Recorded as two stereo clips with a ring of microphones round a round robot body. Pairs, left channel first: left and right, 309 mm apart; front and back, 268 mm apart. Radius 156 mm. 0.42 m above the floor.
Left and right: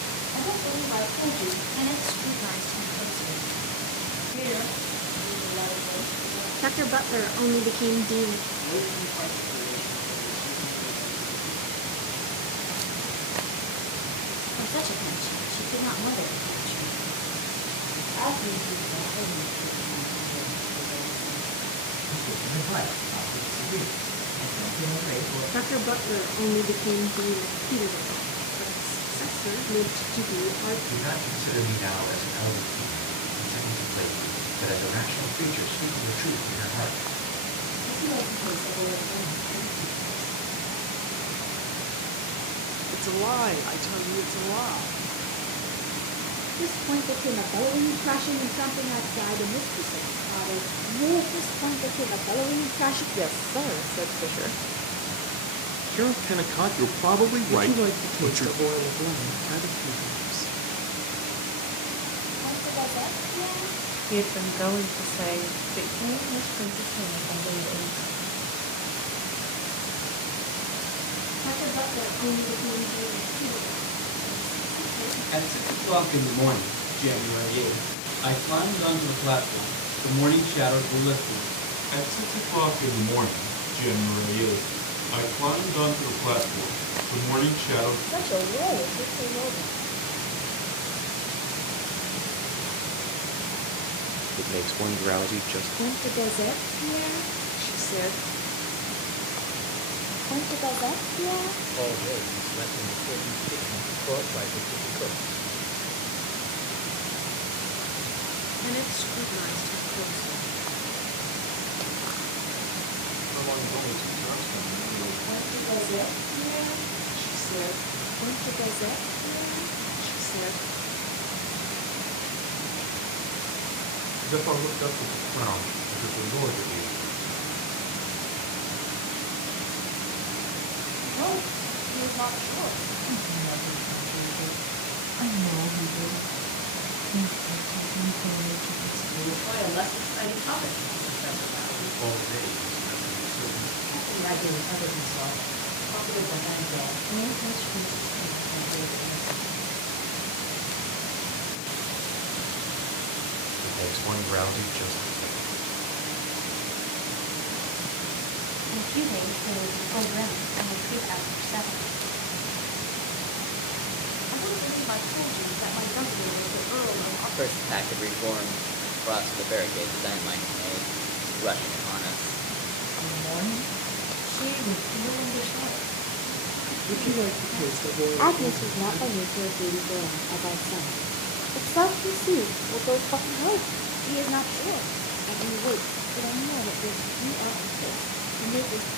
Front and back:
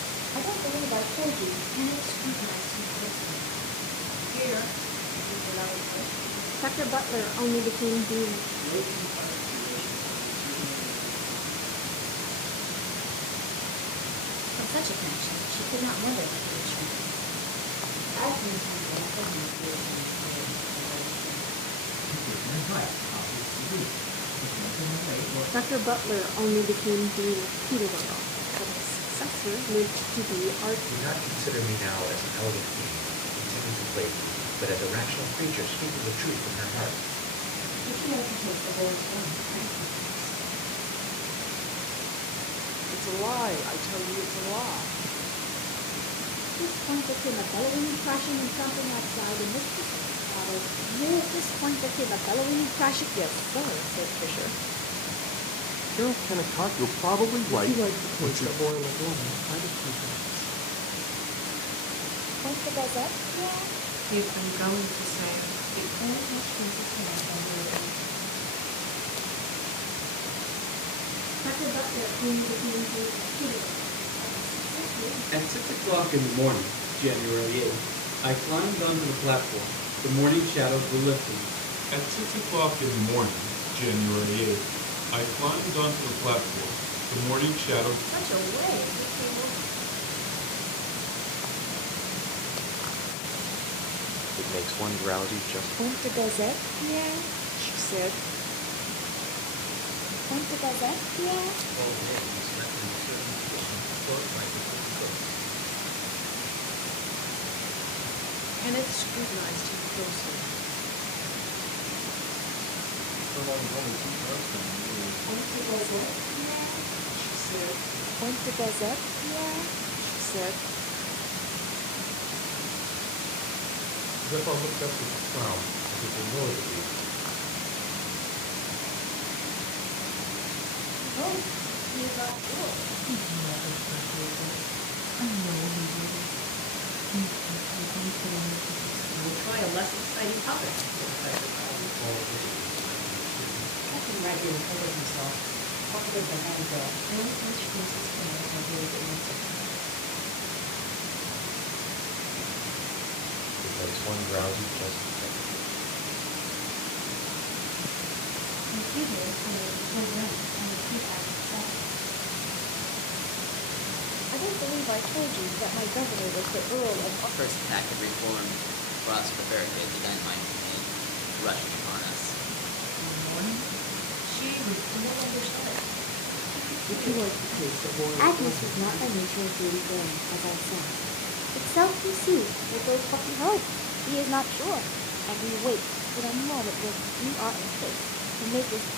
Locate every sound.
0.3 s a woman speaking: 105° left, 2.5 m; by 1.6 s 150° left, 1.9 m
1.8 s a woman speaking: 65° right, 3.5 m
4.3 s a woman speaking: 20° right, 3 m
6.6 s a woman speaking: 75° right, 0.9 m
8.6 s a man speaking: 115° left, 7 m
14.6 s a woman speaking: 140° left, 2.0 m
18.2 s a woman speaking: 120° left, 7 m
22.1 s a man speaking: 65° right, 5 m
25.5 s a woman speaking: 105° left, 1.1 m
30.9 s a man speaking: 145° left, 7.5 m
37.9 s a woman speaking: 115° left, 5.5 m
42.9 s a woman speaking: 90° right, 1.1 m
46.6 s a woman speaking: 50° right, 0.9 m
51.3 s a woman speaking: 40° left, 1.0 m
53.1 s a woman speaking: 20° right, 0.8 m
55.9 s a man speaking: 70° right, 1.0 m
57.5 s a woman speaking: 80° right, 1.2 m
62.4 s a woman speaking: 100° left, 2 m
64.1 s a woman speaking: 175° left, 1.5 m
66.0 s a woman speaking: 30° right, 1.9 m
71.4 s a woman speaking: 125° left, 5 m
75.3 s a man speaking: 125° left, 6 m
81.9 s a man speaking: 115° left, 4.5 m
88.1 s a woman speaking: 165° left, 1.4 m
94.4 s a man speaking: 85° right, 0.8 m
95.8 s a woman speaking: 130° left, 1.1 m
100.3 s a woman speaking: 30° left, 1.4 m
101.8 s a man speaking: 170° left, 1.5 m
108.6 s a woman speaking: 45° left, 1.7 m
113.3 s a man speaking: 105° right, 2.5 m
115.3 s a woman speaking: 35° right, 4 m
118.2 s a woman speaking: 105° left, 0.9 m
124.3 s a man speaking: 85° right, 2 m
131.0 s a woman speaking: 75° right, 2.5 m
133.1 s a woman speaking: 95° right, 2.5 m
139.1 s a man speaking: 140° left, 6 m
142.0 s a man speaking: 85° right, 4 m
143.9 s a woman speaking: 120° left, 7 m
147.1 s a woman speaking: 150° left, 4 m
153.6 s a man speaking: 75° right, 2 m
158.7 s a woman speaking: 110° right, 2.5 m
164.3 s a woman speaking: 60° left, 1.6 m
167.4 s a man speaking: 5° right, 1.1 m
173.0 s a woman speaking: 170° left, 2.5 m
174.9 s a woman speaking: 140° left, 3 m
176.9 s a woman speaking: 100° right, 1.3 m
178.2 s a woman speaking: 20° left, 1.2 m
183.3 s a woman speaking: 80° left, 0.9 m